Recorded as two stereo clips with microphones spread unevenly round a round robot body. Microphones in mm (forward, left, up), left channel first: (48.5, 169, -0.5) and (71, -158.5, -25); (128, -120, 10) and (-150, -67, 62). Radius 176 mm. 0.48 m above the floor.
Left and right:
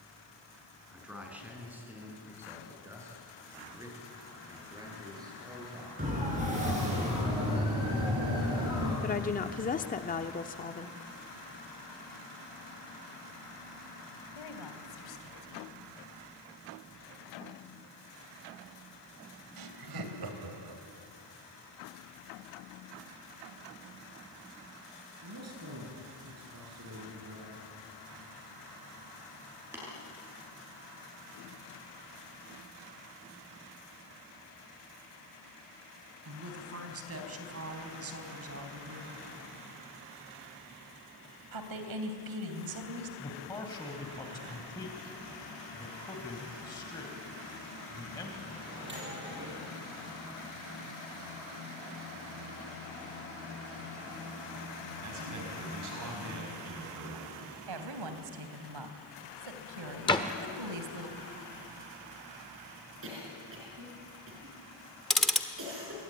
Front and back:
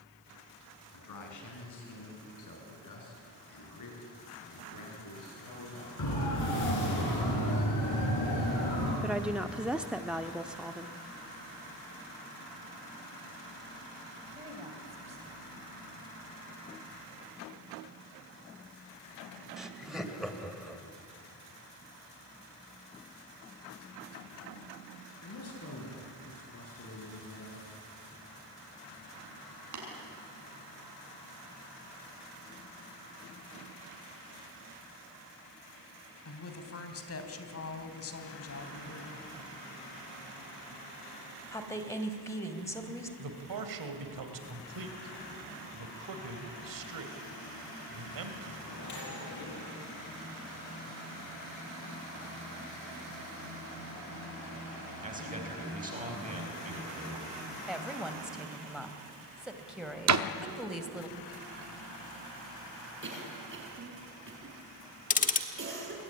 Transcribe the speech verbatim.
Dry chains in the of dust. But I do not possess that valuable solvent. With a firm step, she followed the soldiers out of the ground. Had they any feelings of least? The partial becomes complete, the crooked straight, and empty. As if everyone saw him. Everyone has taken him up, said the curate, with the least little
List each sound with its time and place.
0.9 s a man speaking: straight ahead, 6 m; by 5.9 s 10° right, 11 m
6.0 s a siren: 20° right, 7 m; by 8.9 s 10° right, 10.5 m
9.0 s a woman speaking: 60° left, 0.8 m
14.3 s a woman speaking: 95° left, 3 m
19.6 s laughter: 95° right, 3 m
25.2 s a man speaking: 45° right, 7.5 m
29.7 s tapping: 170° right, 6.5 m
36.2 s a woman speaking: 40° right, 3 m
41.5 s a woman speaking: 85° right, 3 m
43.2 s a man speaking: 175° left, 2.5 m
48.6 s a microwave: 30° right, 9.5 m
55.0 s a man speaking: 125° right, 4 m
57.7 s a woman speaking: 100° right, 2.5 m
60.1 s a door slam: 170° left, 1.1 m
63.0 s a cough: 140° right, 6.5 m
65.1 s ticking: straight ahead, 1.4 m